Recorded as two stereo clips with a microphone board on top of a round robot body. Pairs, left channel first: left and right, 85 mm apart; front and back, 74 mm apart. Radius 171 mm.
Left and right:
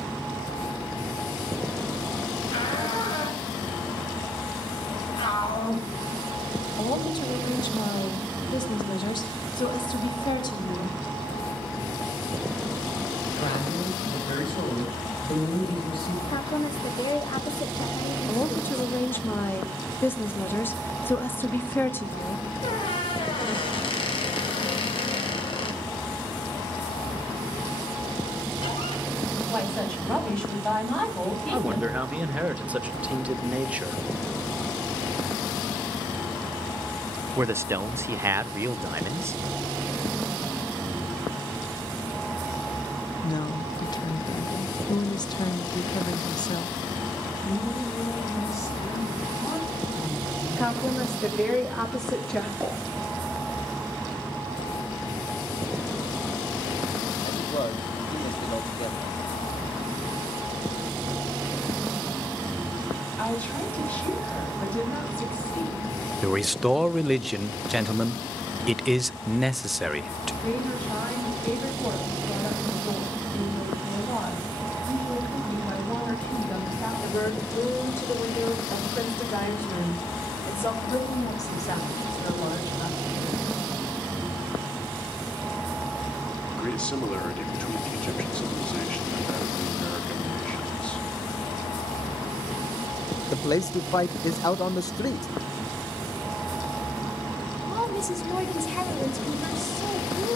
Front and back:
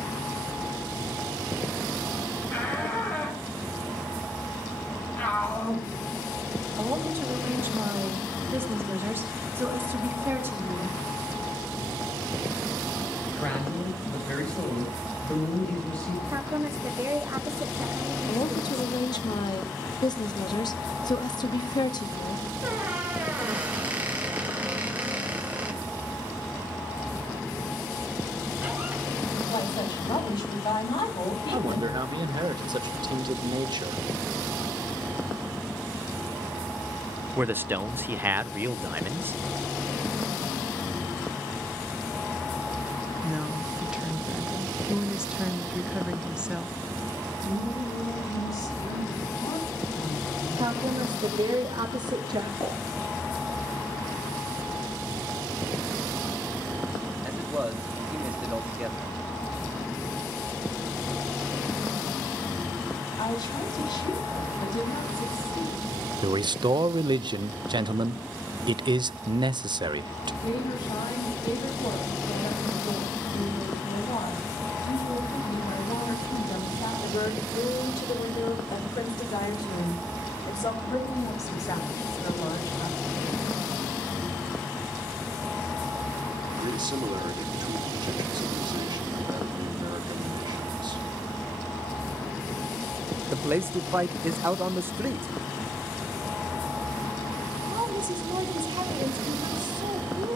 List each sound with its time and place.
2.5 s a shout: 65° left, 4.5 m
6.8 s a woman speaking: 115° left, 6.5 m
13.3 s a man speaking: 70° left, 6 m
16.3 s a woman speaking: 125° left, 1.8 m
18.3 s a woman speaking: 25° left, 1.5 m
22.6 s a squeak: 110° left, 3 m
29.5 s a woman speaking: 10° left, 7.5 m
31.5 s a man speaking: 165° right, 1.2 m
37.4 s a man speaking: 130° right, 0.7 m
43.2 s a woman speaking: 105° left, 0.7 m
47.4 s a woman speaking: 35° left, 9.5 m
50.6 s a woman speaking: 170° left, 2.5 m
52.6 s a pop: 20° right, 3.5 m
57.2 s a man speaking: 110° left, 2 m
63.2 s a woman speaking: 15° left, 6 m
66.2 s a man speaking: straight behind, 0.5 m
70.4 s a woman speaking: 15° left, 5.5 m
77.0 s a woman speaking: 25° left, 4.5 m
80.8 s a woman speaking: 40° left, 8.5 m
86.5 s a man speaking: 165° left, 2 m
93.3 s a man speaking: 125° left, 0.6 m
97.7 s a woman speaking: 175° left, 1.9 m